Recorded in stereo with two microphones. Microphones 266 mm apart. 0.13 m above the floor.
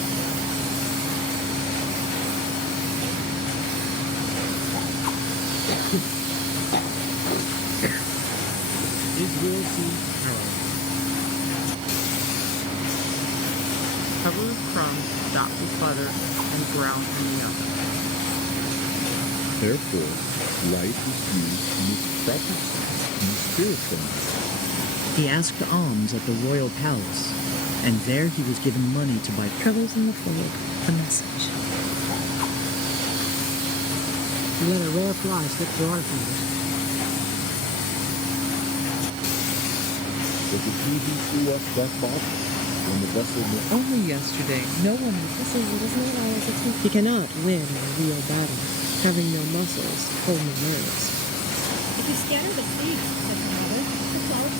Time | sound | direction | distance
5.7 | throat clearing | 40° left (ahead or behind) | ?
9.2 | a man speaking | 35° left (ahead or behind) | ?
14.2 | a woman speaking | 55° left (ahead or behind) | ?
19.6 | a man speaking | 50° left (ahead or behind) | ?
25.2 | a man speaking | 35° left (ahead or behind) | ?
29.6 | a woman speaking | 50° left (ahead or behind) | ?
34.6 | a man speaking | 20° right (ahead or behind) | ?
40.5 | a man speaking | 35° left (ahead or behind) | ?
43.7 | a woman speaking | 40° right (ahead or behind) | ?
45.4 | a woman speaking | 40° right (ahead or behind) | ?
46.8 | a woman speaking | 25° right (ahead or behind) | ?
52.0 | a woman speaking | 55° right (ahead or behind) | ?